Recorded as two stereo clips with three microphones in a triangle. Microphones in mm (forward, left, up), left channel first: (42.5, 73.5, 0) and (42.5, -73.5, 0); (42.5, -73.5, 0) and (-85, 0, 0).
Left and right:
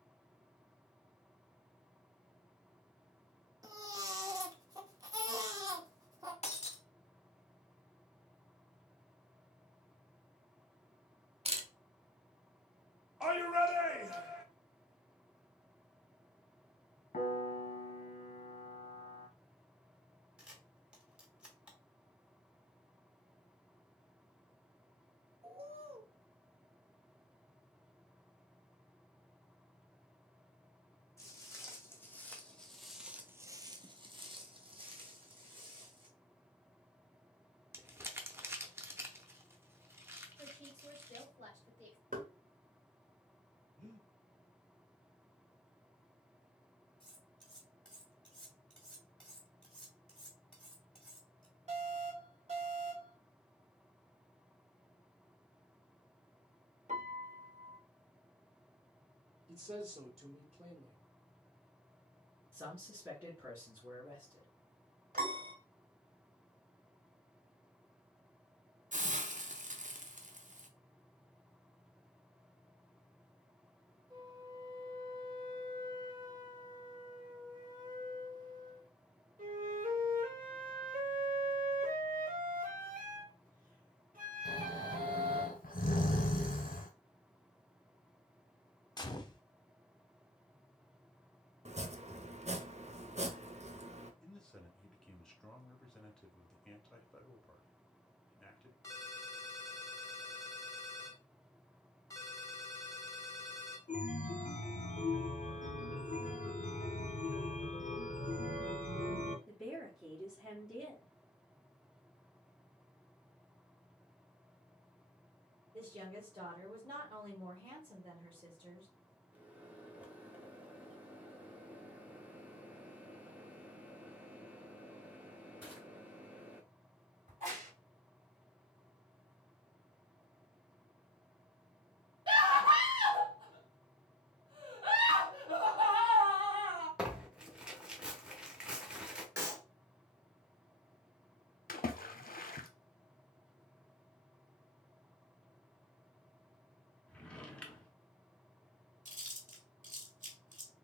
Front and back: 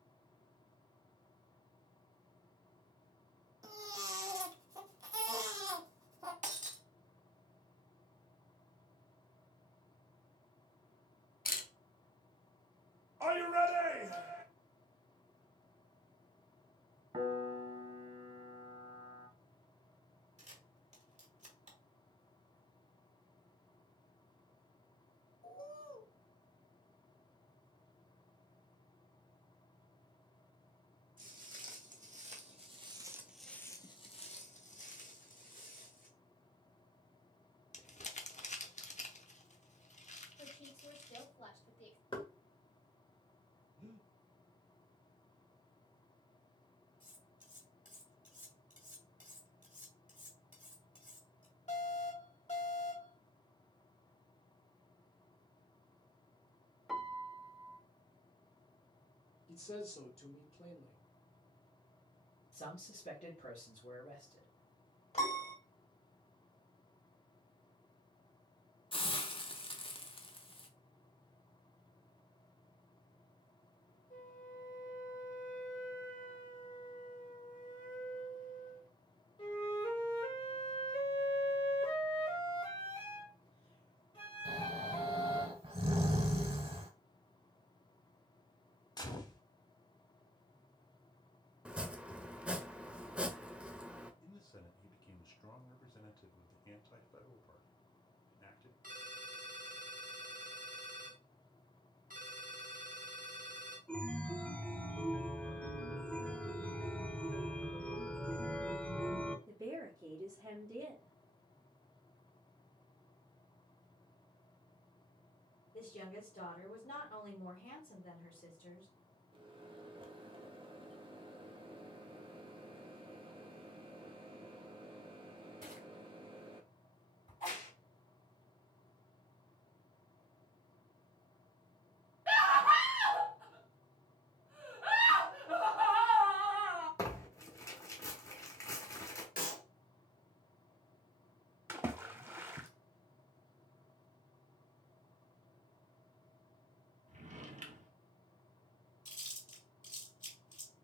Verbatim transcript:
Are you ready? The cheeks were still flushed with the It says so to me plainly. Some suspected persons were arrested. Senate, he became a strong representative of the anti-federal party, enacted The barricade is hemmed in. This youngest daughter was not only more handsome than her sisters,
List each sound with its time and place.
3.6 s a baby crying: 145° right, 0.8 m
6.4 s breaking glass: 125° left, 0.7 m
11.4 s a camera shutter: 40° right, 0.6 m
13.2 s a shout: 170° right, 1.3 m
17.1 s a piano: 110° left, 0.8 m
20.4 s a camera shutter: 175° right, 1.2 m
25.4 s a bird: 40° right, 0.7 m
31.2 s footsteps: 160° left, 1.5 m; by 36.1 s 35° right, 1.8 m
37.7 s crumpling: 20° right, 0.6 m
40.4 s a woman speaking: 70° right, 2 m
42.1 s knocking: 85° right, 1.2 m
43.8 s breathing: 70° right, 2.5 m
47.0 s cutlery clinking: 175° left, 1.8 m
51.7 s an alarm: 60° right, 1.6 m
56.9 s a piano: 120° right, 0.7 m
59.5 s a man speaking: 60° right, 2.0 m
62.5 s a man speaking: 20° right, 1.8 m
65.1 s a piano: 70° right, 2.0 m
68.9 s a hiss: 75° right, 0.6 m
74.1 s a flute: 35° right, 1.2 m
79.4 s a flute: 80° right, 1.2 m
84.5 s snoring: 105° left, 0.8 m
89.0 s a gunshot: 30° left, 0.6 m
91.7 s chopping: 125° right, 0.5 m
94.2 s a man speaking: 5° left, 0.8 m
98.8 s a ringtone: 155° left, 1.3 m
103.9 s a chime: 50° left, 0.5 m
109.5 s a woman speaking: 170° right, 1.3 m
115.7 s a woman speaking: 40° right, 1.3 m
119.3 s a microwave: 165° right, 0.8 m
125.6 s crushing: 170° left, 1.8 m
127.3 s a crack: 60° right, 1.7 m
132.3 s a scream: 135° right, 1.4 m
137.0 s tearing paper: 15° right, 0.8 m
139.4 s a clap: 20° right, 1.8 m
141.7 s a splash: 75° left, 0.6 m
147.1 s a drawer: 170° left, 0.7 m
149.1 s chewing: 60° right, 1.8 m